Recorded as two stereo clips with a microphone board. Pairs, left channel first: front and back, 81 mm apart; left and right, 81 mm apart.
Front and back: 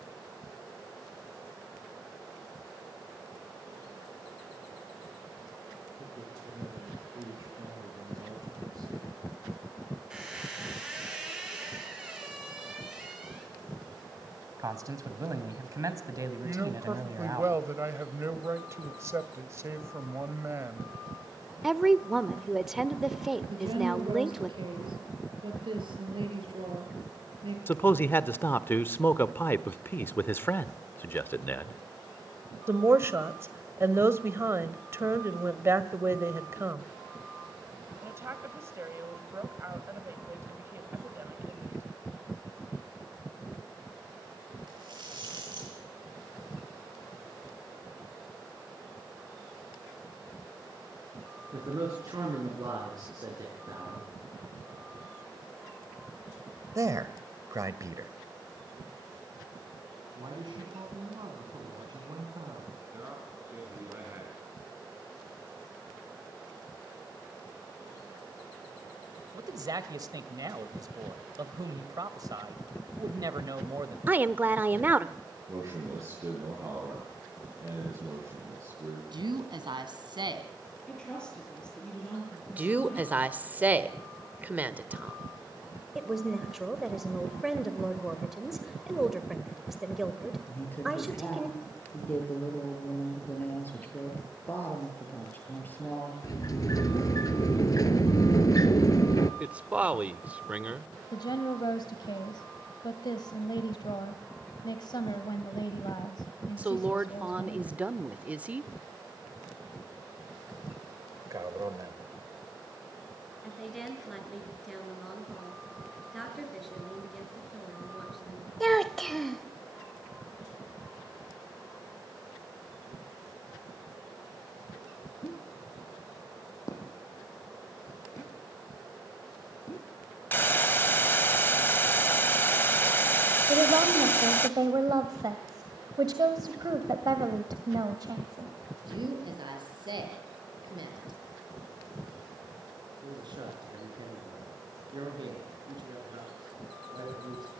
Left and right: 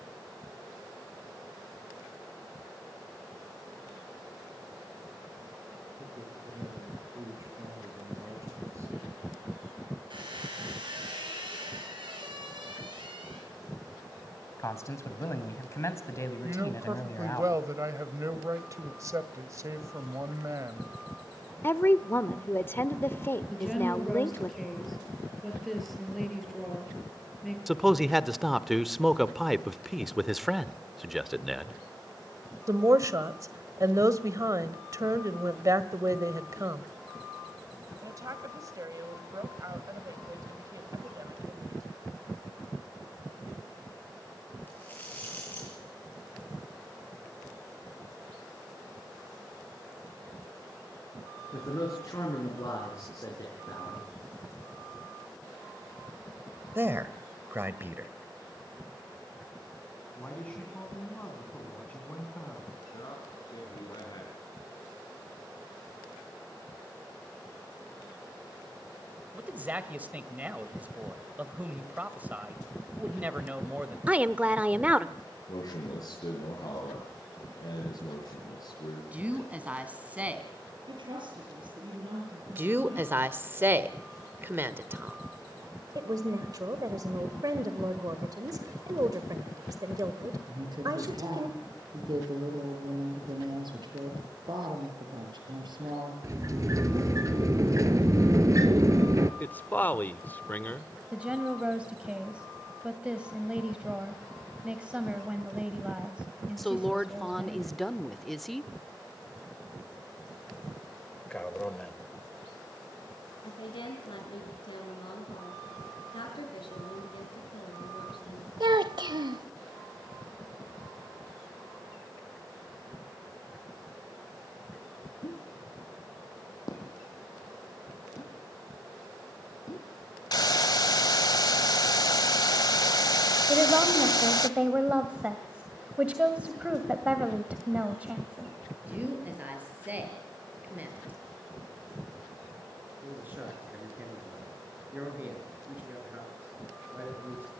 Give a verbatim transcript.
Constance would willingly have commenced the daily routine at an earlier hour. You know perfectly well that I have no right to accept it, save from one man. Every woman who attended the fete is now linked with... But this, Lady Flora... Suppose he had to stop to smoke a pipe of peace with his friend, suggested Ned. Some more shots, and those behind turned and went back the way they had come. An attack of hysteria was broke out unabated and became epidemic in Newton. With the most charming of lives, said Dick, bowing. There, cried Peter. Why did she fall in love with the watch of one thousand? Shut up, filthy redhead. What did Zacchaeus think now of his boy, of whom he prophesied, would never know more than... I am glad I am out of... Motionless stood Mahala, and as motionless grew... Do as I say. Do as I say, commanded Tom. It was natural that as an old friend of Lord Warburton's, an older friend of Dick's and Guilford, I should take it... He gave the little old woman the bananas which filled the bottom of the box, more small... It's folly, Springer. The general rose decays, but this in Lady Flora makes summer when the lady lies. So Lord Fawn is done with, is he? Cabrona. As they danced lightly down the long hall, Doctor Fisher leaned against the pillar and watched them. Doctor! It is obvious that they were love sets, which goes to prove that Beverly took no chances. Do as I say, commanded Tom. Hold the shot, Harry Kennedy. You're here. Each of your house. Right at least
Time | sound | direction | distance
6.0 | a man speaking | 130° right | 9.5 m
10.1 | a squeak | 100° right | 5.5 m
14.6 | a man speaking | 140° left | 3.5 m
16.4 | a man speaking | 130° right | 1.5 m
21.6 | a woman speaking | 95° left | 0.9 m
23.5 | a woman speaking | straight behind | 8.5 m
27.7 | a man speaking | 5° right | 0.8 m
32.7 | a woman speaking | 130° right | 1.5 m
38.0 | a woman speaking | 125° right | 2.5 m
44.7 | a rattle | 155° left | 8.5 m
51.5 | a man speaking | 140° left | 6 m
56.8 | a man speaking | 145° right | 1.7 m
60.1 | a man speaking | 160° left | 4 m
62.9 | a man speaking | 120° left | 4.5 m
69.3 | a man speaking | 155° right | 1.8 m
74.1 | a woman speaking | 145° right | 0.9 m
75.5 | a man speaking | 130° left | 7.5 m
79.1 | a woman speaking | 160° right | 3 m
80.9 | a woman speaking | 80° right | 8.5 m
82.6 | a woman speaking | 130° right | 1.3 m
86.0 | a woman speaking | 95° right | 1.7 m
90.5 | a woman speaking | 70° right | 7.5 m
96.2 | a sliding door | 45° right | 1.3 m
99.4 | a man speaking | 125° left | 0.9 m
101.1 | a woman speaking | 15° right | 1.9 m
106.6 | a woman speaking | 170° left | 0.8 m
111.3 | a man speaking | 165° left | 1.8 m
113.4 | a woman speaking | 90° left | 5.5 m
118.6 | a child speaking | 90° right | 0.8 m
125.2 | a pop | 50° left | 4.5 m
130.3 | a hiss | 60° left | 1.1 m
133.5 | a woman speaking | 160° right | 1.8 m
138.9 | a woman speaking | 160° right | 7.5 m
143.0 | a man speaking | 155° right | 6 m